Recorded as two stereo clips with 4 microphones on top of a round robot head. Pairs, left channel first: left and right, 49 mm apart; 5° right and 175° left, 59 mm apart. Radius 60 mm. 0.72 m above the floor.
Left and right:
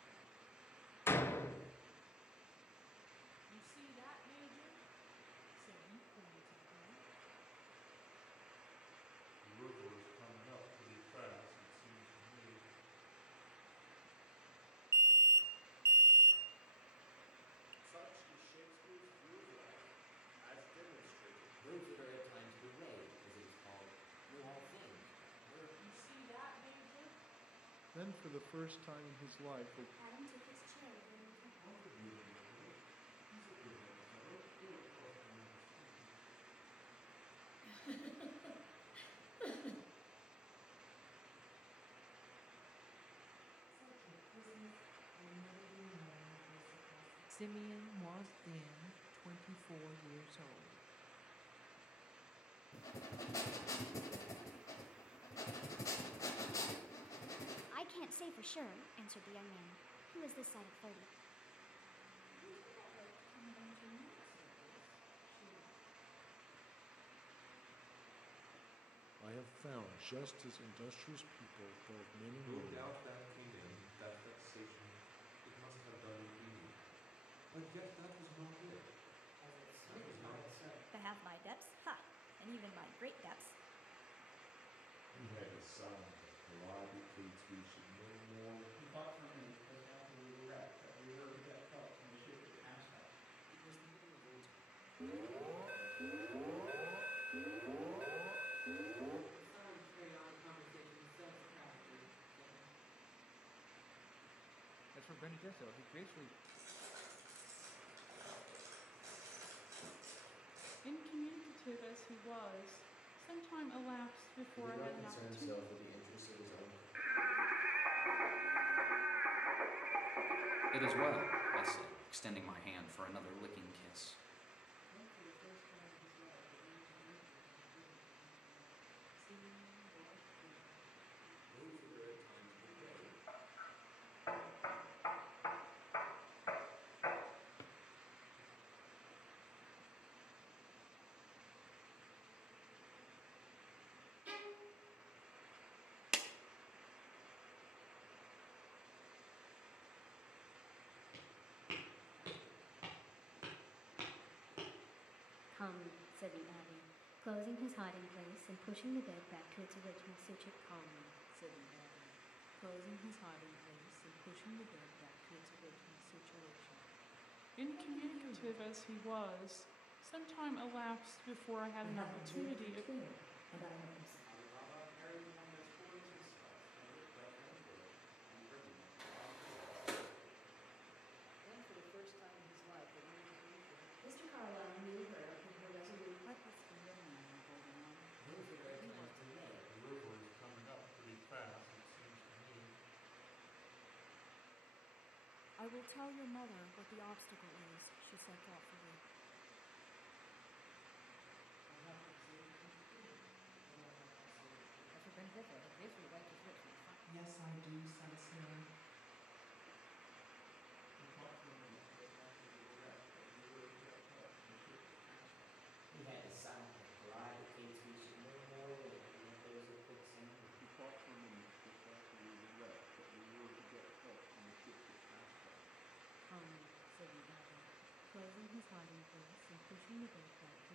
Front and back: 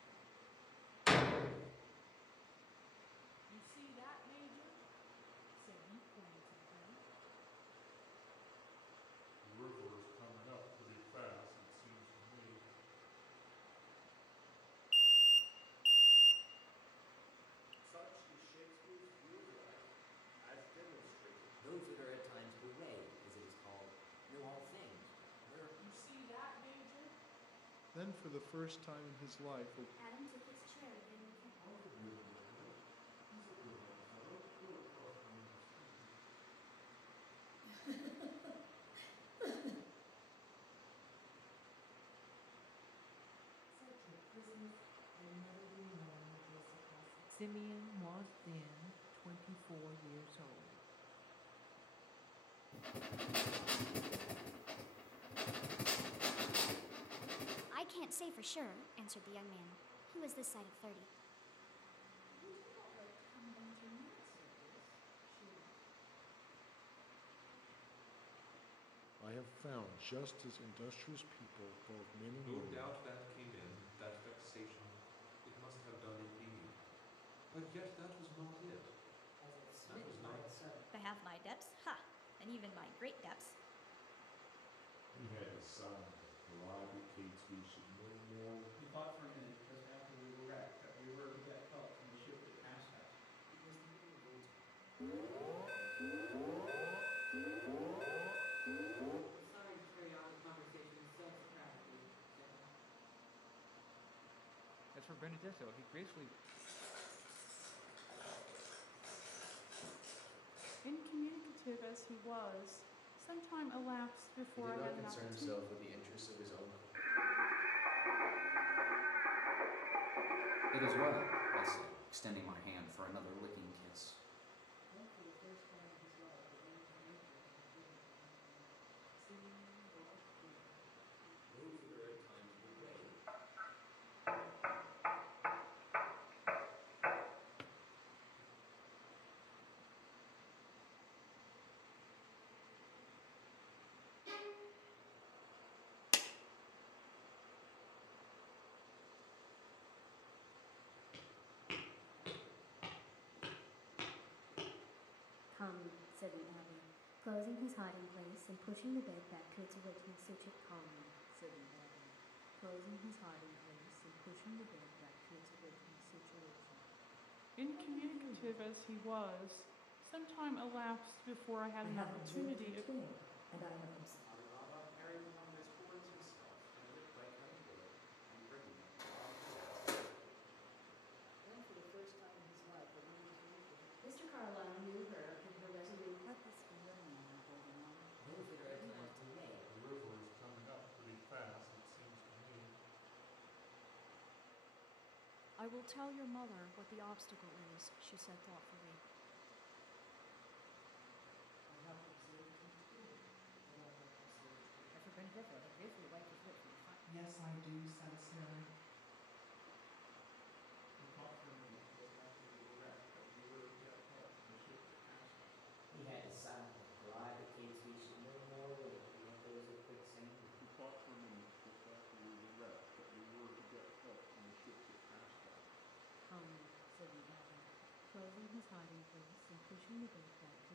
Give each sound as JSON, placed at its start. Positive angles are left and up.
{"t": 1.1, "sound": "a door slam", "azimuth_deg": 80, "distance_m": 0.7}
{"t": 3.5, "sound": "a woman speaking", "azimuth_deg": -5, "distance_m": 1.1}
{"t": 9.4, "sound": "a man speaking", "azimuth_deg": -5, "distance_m": 4.0}
{"t": 14.9, "sound": "an alarm", "azimuth_deg": -95, "distance_m": 0.5}
{"t": 17.8, "sound": "a man speaking", "azimuth_deg": -130, "distance_m": 3.0}
{"t": 21.6, "sound": "a man speaking", "azimuth_deg": 30, "distance_m": 2.5}
{"t": 25.8, "sound": "a woman speaking", "azimuth_deg": -15, "distance_m": 5.0}
{"t": 27.9, "sound": "a man speaking", "azimuth_deg": -105, "distance_m": 0.7}
{"t": 30.0, "sound": "a woman speaking", "azimuth_deg": -75, "distance_m": 2.0}
{"t": 31.6, "sound": "a man speaking", "azimuth_deg": -85, "distance_m": 5.0}
{"t": 37.6, "sound": "a giggle", "azimuth_deg": 155, "distance_m": 2.0}
{"t": 43.7, "sound": "a woman speaking", "azimuth_deg": -60, "distance_m": 4.5}
{"t": 47.3, "sound": "a woman speaking", "azimuth_deg": -170, "distance_m": 0.7}
{"t": 52.7, "sound": "breathing", "azimuth_deg": 65, "distance_m": 1.4}
{"t": 57.7, "sound": "a woman speaking", "azimuth_deg": 95, "distance_m": 0.5}
{"t": 62.3, "sound": "a woman speaking", "azimuth_deg": 130, "distance_m": 1.6}
{"t": 69.2, "sound": "a man speaking", "azimuth_deg": -45, "distance_m": 0.6}
{"t": 72.4, "sound": "a man speaking", "azimuth_deg": -90, "distance_m": 2.0}
{"t": 79.4, "sound": "a man speaking", "azimuth_deg": -50, "distance_m": 2.5}
{"t": 80.9, "sound": "a woman speaking", "azimuth_deg": -85, "distance_m": 0.8}
{"t": 85.1, "sound": "a man speaking", "azimuth_deg": -75, "distance_m": 6.0}
{"t": 88.8, "sound": "a man speaking", "azimuth_deg": -25, "distance_m": 6.5}
{"t": 93.5, "sound": "a man speaking", "azimuth_deg": -175, "distance_m": 1.9}
{"t": 95.0, "sound": "an alarm", "azimuth_deg": -95, "distance_m": 1.7}
{"t": 99.3, "sound": "a man speaking", "azimuth_deg": -5, "distance_m": 7.0}
{"t": 104.9, "sound": "a man speaking", "azimuth_deg": 120, "distance_m": 0.6}
{"t": 106.4, "sound": "keys jangling", "azimuth_deg": -75, "distance_m": 3.0}
{"t": 110.8, "sound": "a woman speaking", "azimuth_deg": 25, "distance_m": 1.1}
{"t": 114.6, "sound": "a man speaking", "azimuth_deg": 75, "distance_m": 3.5}
{"t": 117.0, "sound": "singing", "azimuth_deg": -150, "distance_m": 1.7}
{"t": 120.7, "sound": "a man speaking", "azimuth_deg": 175, "distance_m": 1.2}
{"t": 124.9, "sound": "a man speaking", "azimuth_deg": -85, "distance_m": 7.0}
{"t": 129.2, "sound": "a woman speaking", "azimuth_deg": -100, "distance_m": 3.0}
{"t": 131.5, "sound": "a man speaking", "azimuth_deg": -100, "distance_m": 4.0}
{"t": 133.3, "sound": "hammering", "azimuth_deg": 100, "distance_m": 1.6}
{"t": 137.6, "sound": "a drawer", "azimuth_deg": 85, "distance_m": 0.7}
{"t": 144.2, "sound": "a violin", "azimuth_deg": -140, "distance_m": 4.0}
{"t": 146.1, "sound": "a clap", "azimuth_deg": -10, "distance_m": 0.7}
{"t": 151.1, "sound": "footsteps", "azimuth_deg": -85, "distance_m": 5.5}
{"t": 155.5, "sound": "a woman speaking", "azimuth_deg": -160, "distance_m": 1.1}
{"t": 160.6, "sound": "a woman speaking", "azimuth_deg": 180, "distance_m": 1.1}
{"t": 167.6, "sound": "a woman speaking", "azimuth_deg": 165, "distance_m": 0.9}
{"t": 171.8, "sound": "a woman speaking", "azimuth_deg": 15, "distance_m": 1.4}
{"t": 174.3, "sound": "a man speaking", "azimuth_deg": -20, "distance_m": 3.0}
{"t": 179.0, "sound": "a sliding door", "azimuth_deg": -10, "distance_m": 1.2}
{"t": 181.4, "sound": "a man speaking", "azimuth_deg": -160, "distance_m": 1.9}
{"t": 184.0, "sound": "a woman speaking", "azimuth_deg": -100, "distance_m": 3.0}
{"t": 186.2, "sound": "a woman speaking", "azimuth_deg": 155, "distance_m": 1.1}
{"t": 188.2, "sound": "a man speaking", "azimuth_deg": -95, "distance_m": 7.0}
{"t": 189.7, "sound": "a man speaking", "azimuth_deg": 150, "distance_m": 2.0}
{"t": 195.6, "sound": "a woman speaking", "azimuth_deg": 110, "distance_m": 0.6}
{"t": 201.7, "sound": "a woman speaking", "azimuth_deg": 0, "distance_m": 7.0}
{"t": 204.9, "sound": "a man speaking", "azimuth_deg": 170, "distance_m": 1.0}
{"t": 207.1, "sound": "a woman speaking", "azimuth_deg": -110, "distance_m": 6.5}
{"t": 211.0, "sound": "a man speaking", "azimuth_deg": -10, "distance_m": 7.0}
{"t": 215.9, "sound": "a man speaking", "azimuth_deg": -130, "distance_m": 4.0}
{"t": 220.6, "sound": "a man speaking", "azimuth_deg": -105, "distance_m": 1.4}
{"t": 226.2, "sound": "a woman speaking", "azimuth_deg": -110, "distance_m": 0.7}